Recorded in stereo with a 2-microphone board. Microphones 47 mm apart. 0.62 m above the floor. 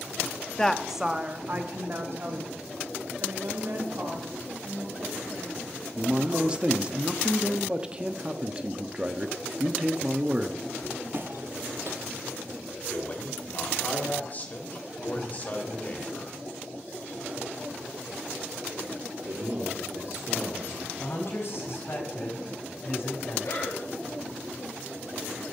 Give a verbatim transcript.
That, sire, I can now tell you. One of those things. Nothing very much can't happen to you, Hoopdriver. You take my word. By accident or inside the chamber. The hunter suspected his intent.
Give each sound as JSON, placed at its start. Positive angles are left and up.
{"t": 0.6, "sound": "a woman speaking", "side_deg": 15, "distance_m": 0.6}
{"t": 6.0, "sound": "a man speaking", "side_deg": -20, "distance_m": 0.6}
{"t": 10.8, "sound": "footsteps", "side_deg": -40, "distance_m": 0.7}
{"t": 12.8, "sound": "a man speaking", "side_deg": 35, "distance_m": 1.9}
{"t": 19.3, "sound": "a man speaking", "side_deg": -55, "distance_m": 2.0}
{"t": 21.0, "sound": "a man speaking", "side_deg": 60, "distance_m": 4.0}
{"t": 23.4, "sound": "a man speaking", "side_deg": 75, "distance_m": 3.5}